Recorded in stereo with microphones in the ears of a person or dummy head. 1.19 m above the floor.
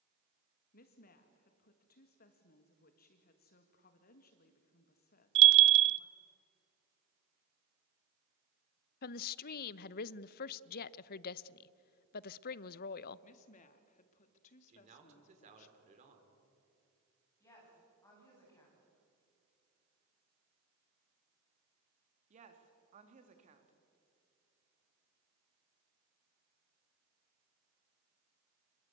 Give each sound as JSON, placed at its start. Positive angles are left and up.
{"t": 0.7, "sound": "a woman speaking", "side_deg": 45, "distance_m": 1.9}
{"t": 5.3, "sound": "a bell", "side_deg": -65, "distance_m": 0.5}
{"t": 9.0, "sound": "a woman speaking", "side_deg": 55, "distance_m": 0.8}
{"t": 13.2, "sound": "a woman speaking", "side_deg": 45, "distance_m": 1.9}
{"t": 14.7, "sound": "a man speaking", "side_deg": -40, "distance_m": 4.5}
{"t": 17.4, "sound": "a woman speaking", "side_deg": 20, "distance_m": 9.5}
{"t": 22.3, "sound": "a woman speaking", "side_deg": -40, "distance_m": 2.0}